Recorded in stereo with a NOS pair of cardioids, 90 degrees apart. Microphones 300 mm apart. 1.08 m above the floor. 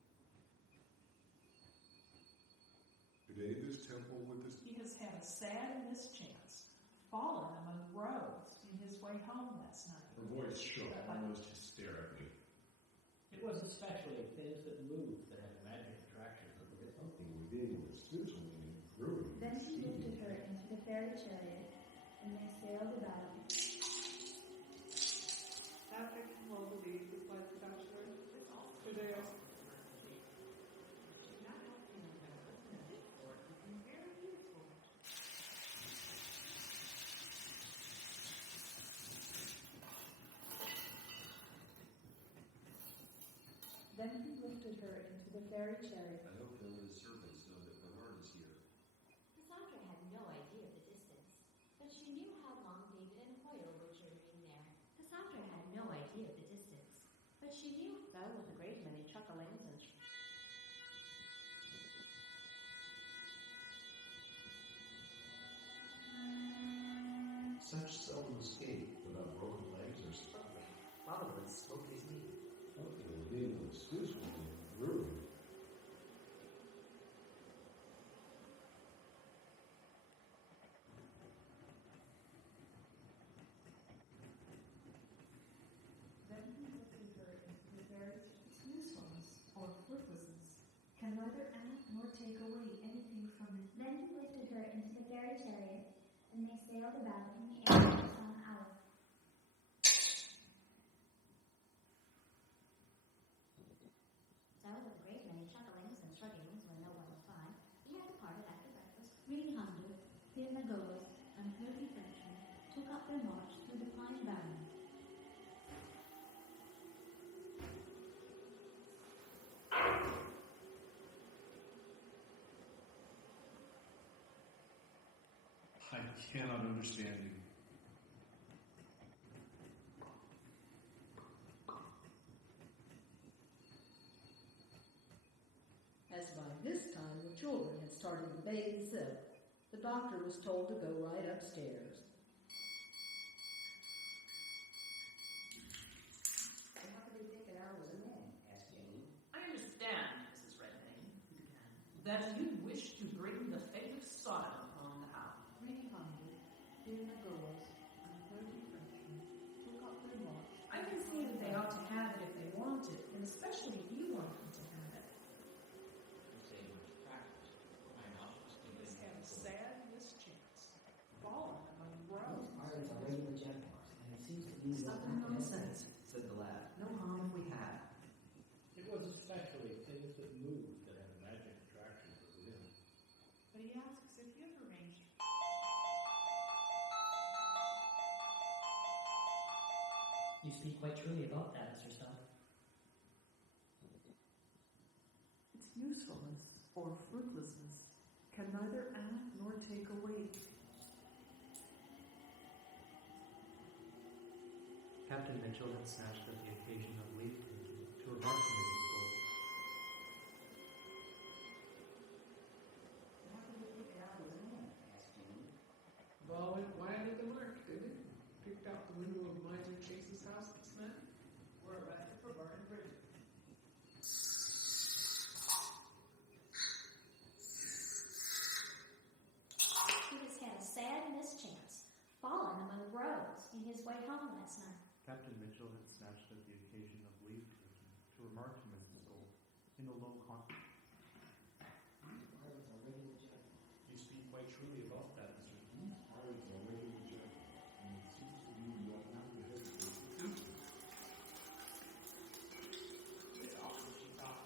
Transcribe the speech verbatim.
Today this temple with this... He has had a sad and mischance, fallen among roads in his way home last night. Her voice shook almost hysterically. It was especially things that moved that had magic attractions. Something within was sizzling and brewing. Then he lifted her into the fairy chariot, and they sailed about it. After control leave was like the bachelor. Today. Then he lifted her into the fairy chariot. I hope none of the servants know that Bernard is here. Cassandra had no idea of the distance, but she knew how long David and Hoyle were journeying there. Cassandra had no idea of the distance, but she knew, though, with a great many chucklings and... Such seldom escape without broken legs or struggling. Father spoke his knee. Something within was sizzling and brewing. Then he lifted her into the fairy usefulness or fruitlessness can neither add nor take away anything from it. Then he lifted her into the fairy chariot, and they sailed about in the air and saw an hour. So, with a great many chucklings and shruggings when no one was by, he had departed after breakfast. three hundred Firmagolas and thirty Frenchmen took up their march through the Pine Barrens. I cannot understand you. As by this time the children had started to bathe themselves, the doctor was told to go right upstairs. And how could they think an hour was in there? Asked Jane. I understand, Missus Redmayne, he began, that you wish to bring the fate of Sodom upon the house. Three hundred Firmagolas and thirty Frenchmen took up their march. I can see that they ought to have it if they want it, and especially if you want them to have it. This had a sad mischance, fallen among roads. Those pirates are raiding the Jaguars, and it seems to be something nonsense, said the lad. No harm if we had. It was especially things that moved that had magic attractions within. But he asks if you have arranged. You speak quite truly about that, Mister Stubb. Its usefulness or fruitlessness can neither add nor take away. Captain Mitchell had snatched at the occasion of leave to remark to Missus Gold. What happened to pick it out was in? Asked Jane. Ball went wide at the mark, didn't it? Picked out the window of Miser Chase's house this night. We're arrested for burning bridges. He has had a sad mischance, fallen among roads in his way home last night. Captain Mitchell had snatched at the occasion of leave to remark to Missus Gold in a low confidence. These pirates are ready to judge. You speak quite truly about that, Mister These pirates are ready to judge, and it seems to me you are not the head of the institution. This often she thought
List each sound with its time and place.
3.3 s a man speaking: 45° right, 0.6 m
4.7 s a woman speaking: 10° left, 1.2 m
10.2 s a man speaking: 40° left, 0.7 m
13.3 s a man speaking: 5° left, 1.2 m
17.0 s a man speaking: 25° left, 1.1 m
19.4 s a woman speaking: 35° left, 0.9 m
23.5 s chewing: 35° right, 0.8 m
25.9 s a woman speaking: 25° right, 0.6 m
28.3 s a woman speaking: 5° left, 0.8 m
35.0 s frying: 45° left, 0.6 m
39.6 s dishes clattering: 55° right, 0.6 m
43.9 s a woman speaking: 15° left, 0.8 m
46.2 s a man speaking: 40° right, 0.8 m
49.3 s a woman speaking: 20° left, 0.9 m
55.0 s a woman speaking: 40° left, 0.7 m
58.1 s a woman speaking: 5° left, 0.7 m
60.0 s a trumpet: 20° left, 0.9 m
66.0 s a flute: 20° left, 0.7 m
67.6 s a man speaking: 20° left, 1.0 m
70.3 s a man speaking: 10° left, 0.9 m
72.8 s a man speaking: 20° left, 0.7 m
74.2 s a snare drum: 25° left, 1.1 m
86.2 s a woman speaking: 10° right, 1.0 m
88.5 s a woman speaking: 10° left, 1.2 m
93.7 s a woman speaking: 45° left, 0.8 m
97.7 s a door slam: 10° right, 1.0 m
99.8 s breaking glass: 20° left, 1.0 m
104.6 s a woman speaking: 60° left, 0.8 m
109.3 s a woman speaking: 60° left, 1.0 m
115.7 s knocking: 5° left, 0.6 m
119.7 s a clunk: 20° left, 0.9 m
125.8 s a man speaking: 30° left, 0.6 m
130.0 s a pop: 40° left, 0.5 m
136.1 s a woman speaking: 15° left, 0.6 m
142.5 s an alarm clock: 20° left, 1.0 m
145.5 s crushing: 30° right, 0.7 m
146.8 s a man speaking: 25° right, 0.8 m
149.3 s a woman speaking: 60° right, 0.8 m
155.6 s a woman speaking: 15° left, 0.7 m
160.7 s a woman speaking: 50° left, 0.9 m
166.3 s a man speaking: 20° left, 0.9 m
168.6 s a woman speaking: 35° right, 0.5 m
172.2 s a man speaking: 20° left, 1.0 m
174.7 s a man speaking: 60° right, 0.8 m
178.8 s a man speaking: 25° right, 0.5 m
183.5 s a woman speaking: 25° left, 0.8 m
185.2 s a ringtone: 20° left, 0.7 m
190.4 s a man speaking: 40° left, 0.9 m
195.5 s a woman speaking: 5° left, 0.6 m
200.3 s a crack: 20° right, 0.6 m
205.1 s a man speaking: 50° right, 0.6 m
208.2 s a violin: 25° left, 1.0 m
213.2 s a man speaking: 10° left, 1.3 m
216.2 s a woman speaking: 50° right, 0.7 m
221.6 s a man speaking: 5° right, 1.0 m
224.0 s a camera shutter: 30° left, 0.5 m
230.1 s a woman speaking: straight ahead, 0.5 m
235.0 s a man speaking: 5° left, 0.5 m
240.5 s typing on a keyboard: 70° left, 1.0 m
242.0 s a man speaking: 40° left, 0.8 m
243.9 s a man speaking: 50° right, 0.8 m
245.7 s a man speaking: 55° right, 0.8 m
249.6 s dripping: 40° right, 0.9 m
253.4 s a woman speaking: 10° left, 1.1 m